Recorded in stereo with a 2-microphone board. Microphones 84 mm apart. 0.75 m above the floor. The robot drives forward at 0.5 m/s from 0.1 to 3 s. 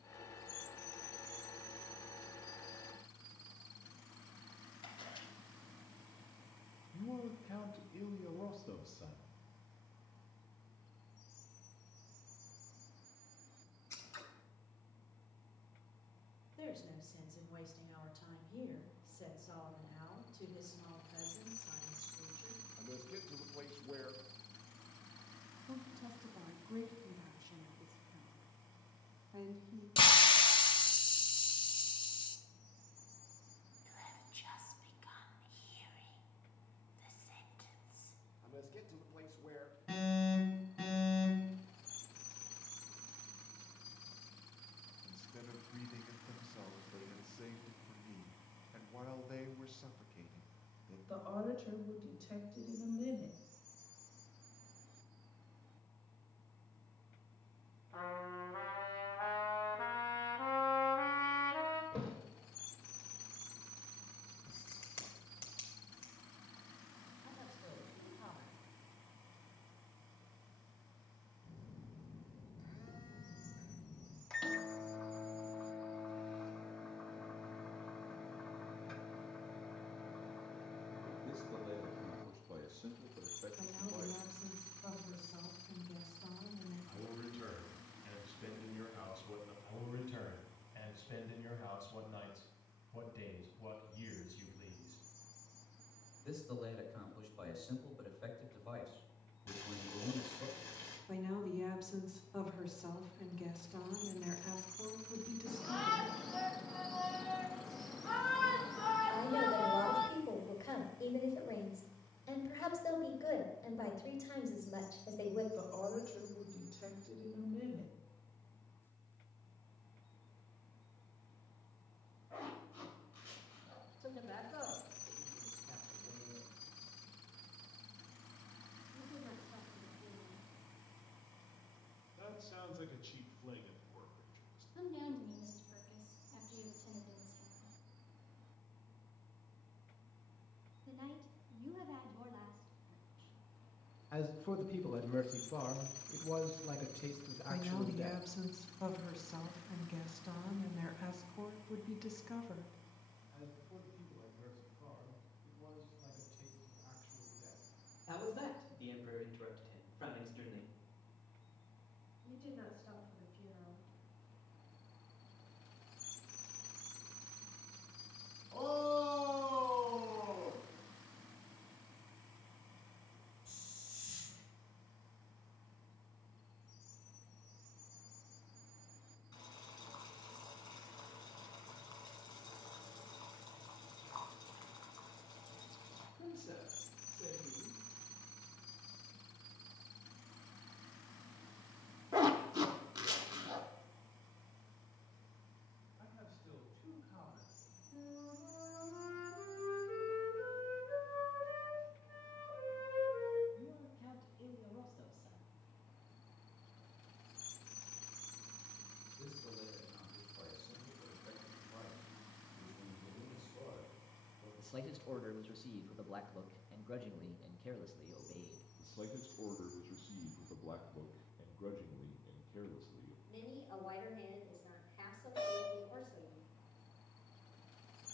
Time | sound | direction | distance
4.8 | a camera shutter | 75° left (ahead or behind) | 2.5 m
6.9 | a man speaking | 45° left (ahead or behind) | 0.8 m
13.9 | scissors | 35° left (ahead or behind) | 1.4 m
16.6 | a woman speaking | 60° left (ahead or behind) | 2 m
22.8 | a man speaking | 10° right (ahead or behind) | 0.9 m
25.7 | a woman speaking | 50° right (ahead or behind) | 0.9 m
30.0 | a hiss | 75° left (ahead or behind) | 0.6 m
33.9 | whispering | 20° left (ahead or behind) | 0.7 m
38.4 | a man speaking | 40° left (ahead or behind) | 1.5 m
39.9 | an alarm | 10° left (ahead or behind) | 5 m
45.0 | a man speaking | 10° left (ahead or behind) | 0.8 m
51.1 | a woman speaking | 10° left (ahead or behind) | 4 m
57.9 | a trumpet | 40° left (ahead or behind) | 1.4 m
61.9 | a thud | 5° left (ahead or behind) | 3.5 m
64.5 | a crack | 25° left (ahead or behind) | 2.5 m
67.2 | a man speaking | 40° left (ahead or behind) | 2.5 m
71.4 | a phone buzzing | 55° left (ahead or behind) | 1.4 m
74.3 | a microwave | 5° left (ahead or behind) | 0.8 m
81.2 | a man speaking | 40° right (ahead or behind) | 0.8 m
83.6 | a woman speaking | 40° left (ahead or behind) | 3 m
86.9 | a man speaking | 5° right (ahead or behind) | 3.5 m
89.6 | a man speaking | 40° left (ahead or behind) | 3.5 m
96.2 | a man speaking | 5° right (ahead or behind) | 2.5 m
99.5 | boiling | 30° left (ahead or behind) | 2.5 m
101.1 | a woman speaking | 5° right (ahead or behind) | 2 m
105.5 | a shout | centre (ahead or behind) | 1.2 m
109.1 | a woman speaking | 45° left (ahead or behind) | 3.5 m
115.5 | a woman speaking | 10° left (ahead or behind) | 2 m
122.3 | a zipper | 20° left (ahead or behind) | 4.5 m
124.0 | a man speaking | 30° left (ahead or behind) | 2.5 m
128.9 | a woman speaking | 15° right (ahead or behind) | 2 m
132.2 | a man speaking | 70° left (ahead or behind) | 1.8 m
134.8 | a woman speaking | 70° left (ahead or behind) | 2 m
140.9 | a woman speaking | 60° right (ahead or behind) | 1.3 m
144.1 | a man speaking | 25° left (ahead or behind) | 0.9 m
147.5 | a woman speaking | centre (ahead or behind) | 1.1 m
153.3 | a man speaking | 20° left (ahead or behind) | 4 m
158.1 | a man speaking | 65° left (ahead or behind) | 2.5 m
162.2 | a woman speaking | 15° left (ahead or behind) | 4 m
168.5 | a shout | 30° left (ahead or behind) | 5.5 m
173.4 | a hiss | 5° left (ahead or behind) | 5 m
179.3 | boiling | 60° left (ahead or behind) | 1.8 m
186.2 | a woman speaking | 70° left (ahead or behind) | 2 m
192.1 | a zipper | 50° right (ahead or behind) | 1.0 m
196.0 | a man speaking | 45° left (ahead or behind) | 4 m
197.9 | a flute | 20° left (ahead or behind) | 3.5 m
203.6 | a man speaking | 45° left (ahead or behind) | 1.3 m
209.2 | a man speaking | 30° left (ahead or behind) | 3.5 m
214.6 | a man speaking | 5° left (ahead or behind) | 0.7 m
218.8 | a man speaking | 50° left (ahead or behind) | 0.7 m
223.3 | a woman speaking | 65° left (ahead or behind) | 3 m
225.3 | a doorbell | 70° left (ahead or behind) | 3 m